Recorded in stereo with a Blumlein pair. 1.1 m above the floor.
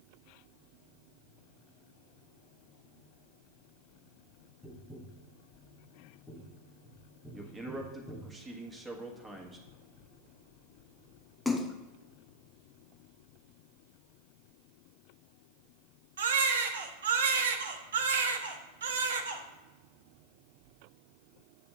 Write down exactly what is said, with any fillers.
You've interrupted the proceedings several times.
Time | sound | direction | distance
4.6 | tapping | 10° left | 1.3 m
7.3 | a man speaking | 5° right | 1.4 m
11.4 | a splash | 10° left | 0.7 m
16.2 | a baby crying | 65° right | 0.8 m